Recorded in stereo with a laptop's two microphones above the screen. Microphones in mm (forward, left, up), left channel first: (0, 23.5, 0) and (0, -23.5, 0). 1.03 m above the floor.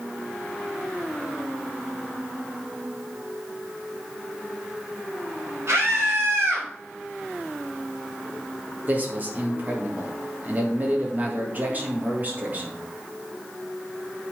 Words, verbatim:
This was impregnable and admitted of neither objection nor restriction.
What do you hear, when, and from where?
5.7 s a scream: 60° right (ahead or behind), 4.5 m; by 6.7 s 65° right (ahead or behind), 5 m
8.9 s a man speaking: 35° right (ahead or behind), 1.7 m